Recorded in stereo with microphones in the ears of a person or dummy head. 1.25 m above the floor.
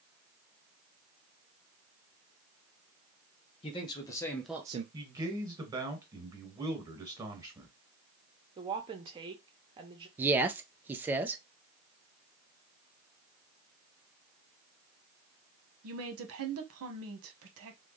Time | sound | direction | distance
3.6 | a man speaking | 30° left (ahead or behind) | 1.3 m
4.9 | a man speaking | 20° right (ahead or behind) | 1.2 m
8.6 | a woman speaking | 25° right (ahead or behind) | 0.8 m
10.2 | a man speaking | 10° right (ahead or behind) | 0.6 m
15.8 | a woman speaking | 70° right (ahead or behind) | 1.0 m